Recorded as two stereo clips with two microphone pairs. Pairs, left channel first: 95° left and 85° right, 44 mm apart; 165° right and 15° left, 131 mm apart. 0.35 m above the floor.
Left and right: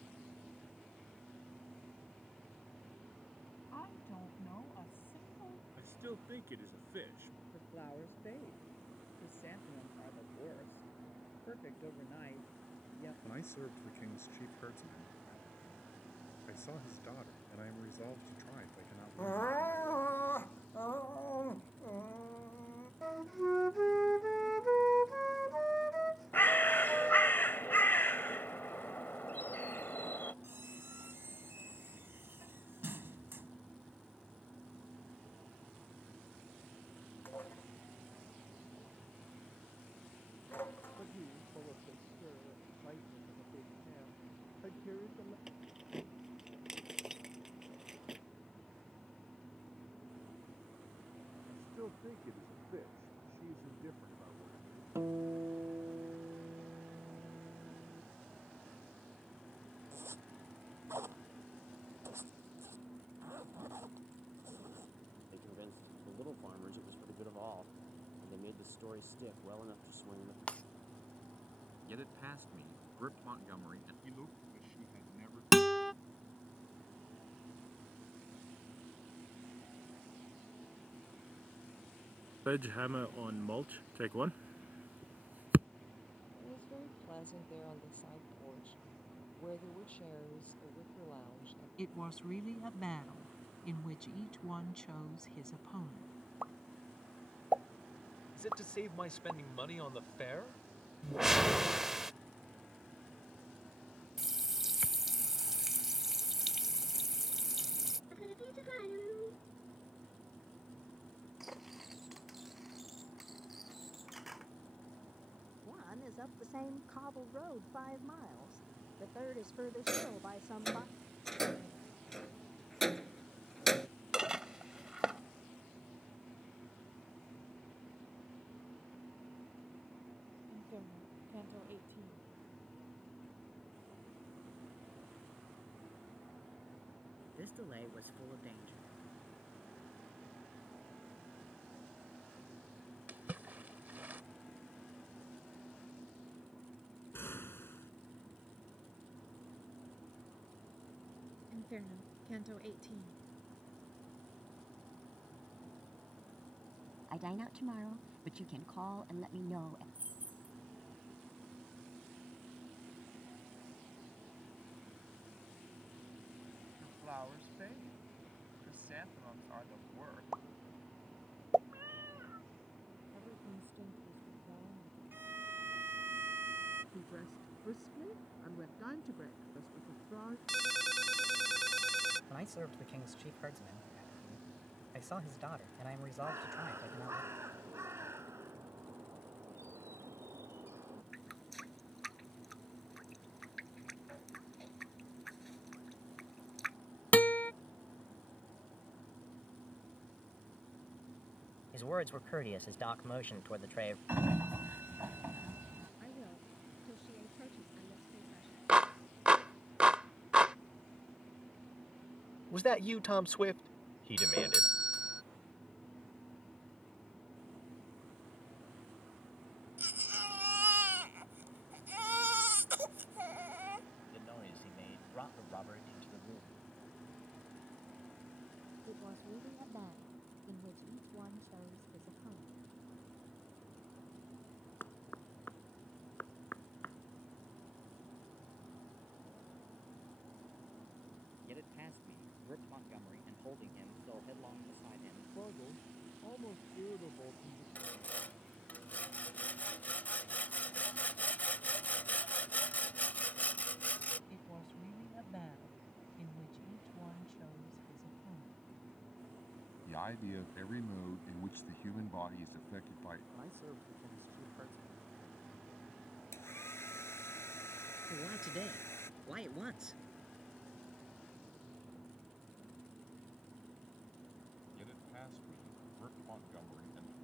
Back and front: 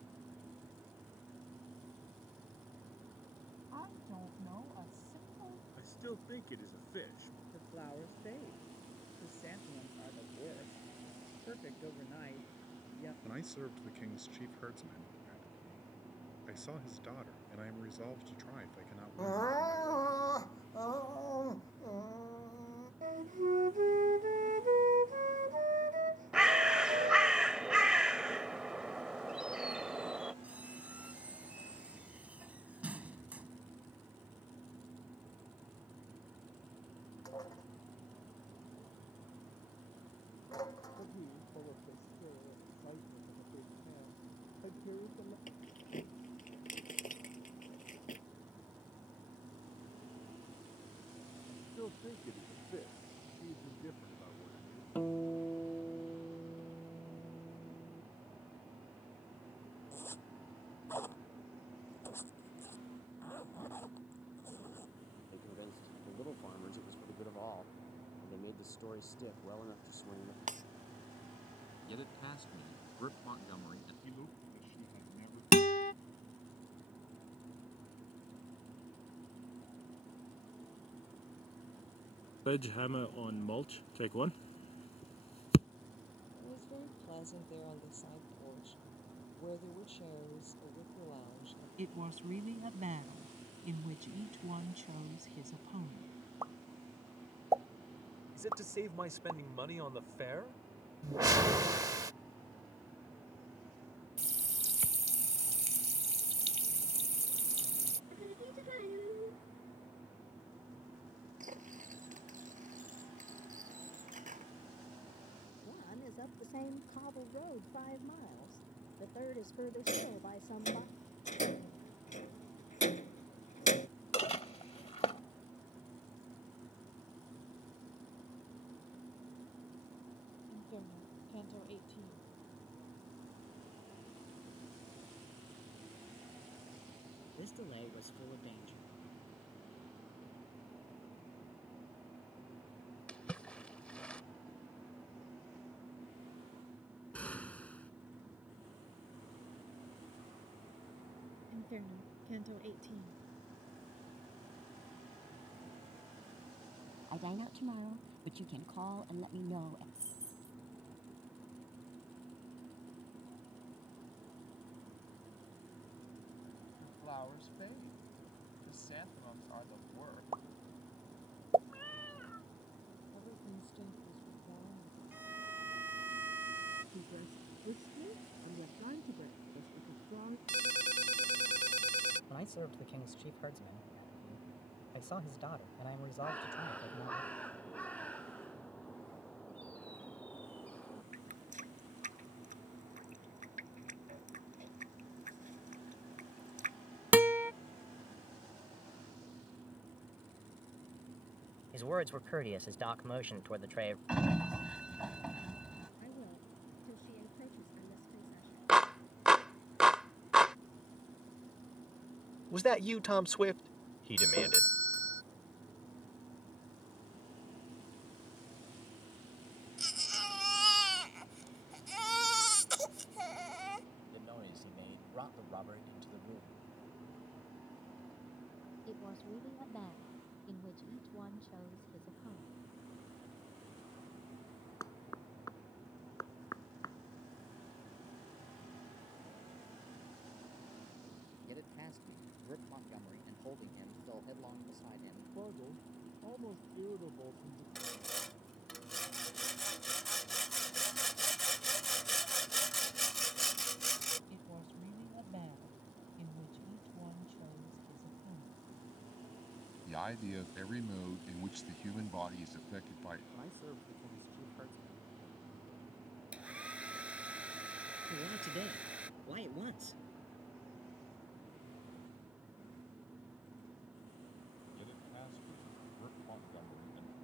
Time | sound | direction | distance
3.7 | a woman speaking | 75° left | ?
5.8 | a man speaking | 100° right | ?
7.5 | a woman speaking | 125° left | ?
13.2 | a man speaking | 100° left | ?
19.2 | crying | 130° left | ?
23.0 | a flute | 5° left | ?
26.3 | a bird | 100° left | ?
30.4 | a squeak | 65° right | ?
37.2 | dishes clattering | 135° left | ?
41.0 | a woman speaking | 160° left | ?
45.5 | keys jangling | 160° right | ?
51.5 | a man speaking | 95° right | ?
55.0 | a guitar | 85° right | ?
59.9 | a zipper | 95° right | ?
65.3 | a man speaking | 100° right | ?
70.5 | breaking glass | 35° left | ?
71.9 | a man speaking | 115° right | ?
74.0 | a man speaking | 160° right | ?
75.5 | a guitar | 170° right | ?
82.5 | hammering | 130° right | ?
86.4 | a woman speaking | 155° left | ?
91.8 | a woman speaking | 25° left | ?
96.4 | a pop | 40° right | ?
98.3 | a man speaking | 60° left | ?
101.0 | a whoosh | 20° right | ?
104.2 | a running tap | 5° right | ?
108.1 | singing | 20° left | ?
111.4 | cutlery clinking | straight ahead | ?
115.7 | a woman speaking | 155° right | ?
119.9 | a rattle | straight behind | ?
124.1 | dishes clattering | 150° right | ?
130.5 | a woman speaking | 120° right | ?
137.4 | a man speaking | 125° right | ?
143.1 | a splash | 85° right | ?
147.1 | an explosion | 115° left | ?
151.5 | a woman speaking | 5° right | ?
157.1 | a woman speaking | 20° right | ?
159.9 | keys jangling | 45° right | ?
166.8 | a woman speaking | 125° right | ?
170.3 | a pop | 20° right | ?
171.7 | a cat meowing | 85° right | ?
173.1 | a woman speaking | 120° right | ?
175.1 | a violin | 60° right | ?
176.9 | a woman speaking | 5° left | ?
180.5 | a ringtone | 175° right | ?
182.3 | a man speaking | 170° right | ?
186.2 | a bird | 85° right | ?
191.1 | a running tap | 10° left | ?
197.1 | a guitar | 85° left | ?
201.7 | a man speaking | 90° left | ?
204.1 | a sliding door | 65° right | ?
206.0 | a woman speaking | 165° right | ?
208.7 | a clap | 65° right | ?
212.5 | a man speaking | 120° left | ?
214.2 | a doorbell | 30° right | ?
219.8 | a baby crying | 75° right | ?
224.1 | a man speaking | 55° left | ?
228.9 | a woman speaking | 85° right | ?
234.8 | knocking | 135° left | ?
241.5 | a man speaking | 45° right | ?
245.3 | a man speaking | 70° left | ?
247.8 | sawing | 110° left | ?
254.3 | a woman speaking | 15° left | ?
259.9 | a man speaking | 105° left | ?
263.3 | a man speaking | 60° right | ?
266.3 | a hair dryer | 95° left | ?
268.1 | a man speaking | 10° right | ?
274.8 | a man speaking | 165° right | ?